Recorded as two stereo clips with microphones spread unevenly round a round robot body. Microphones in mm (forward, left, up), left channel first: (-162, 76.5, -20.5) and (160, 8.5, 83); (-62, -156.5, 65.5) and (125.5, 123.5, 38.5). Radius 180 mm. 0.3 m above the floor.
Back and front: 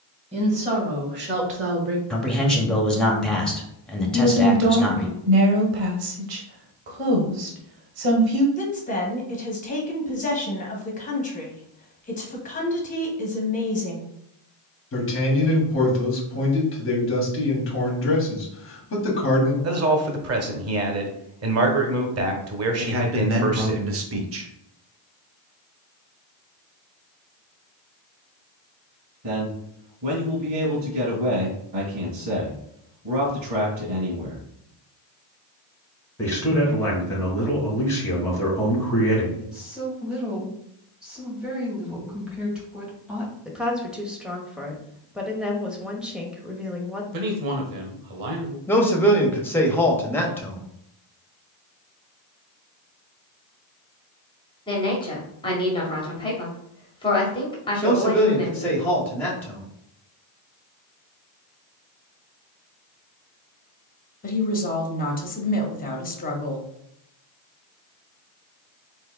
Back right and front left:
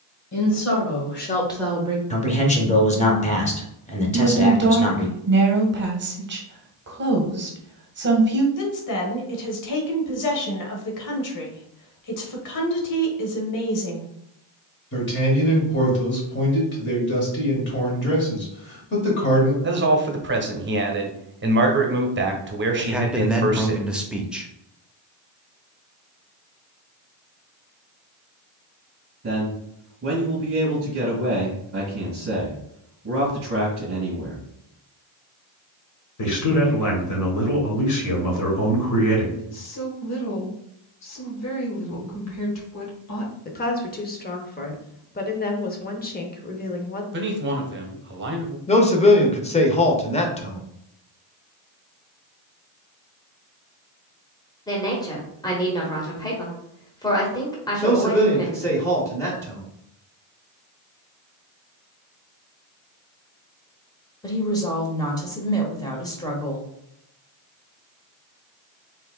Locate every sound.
0.3 s a woman speaking: 95° right, 2 m; by 2.0 s 35° left, 1.3 m
2.1 s a man speaking: 170° right, 1.1 m
4.1 s a woman speaking: 10° left, 1.5 m
8.6 s a woman speaking: 145° right, 1.4 m
14.9 s a man speaking: straight behind, 1.7 m
19.6 s a man speaking: 35° left, 1.2 m
22.8 s a man speaking: 10° right, 0.9 m
29.2 s a man speaking: 10° left, 1.7 m
36.2 s a man speaking: 130° right, 1.9 m
39.4 s a woman speaking: 120° right, 1.9 m
43.5 s a woman speaking: 145° right, 0.9 m
47.1 s a man speaking: 15° left, 1.4 m
48.7 s a man speaking: straight behind, 0.9 m
54.7 s a woman speaking: 160° left, 1.3 m
57.8 s a man speaking: 155° left, 1.2 m
64.2 s a woman speaking: 155° left, 1.1 m